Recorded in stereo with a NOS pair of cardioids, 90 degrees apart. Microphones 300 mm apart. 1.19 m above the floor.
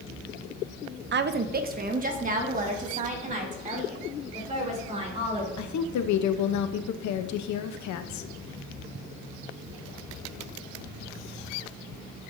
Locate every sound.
1.1 s a woman speaking: 35° right, 0.6 m; by 5.5 s 20° right, 4.5 m
5.6 s a woman speaking: 70° left, 0.9 m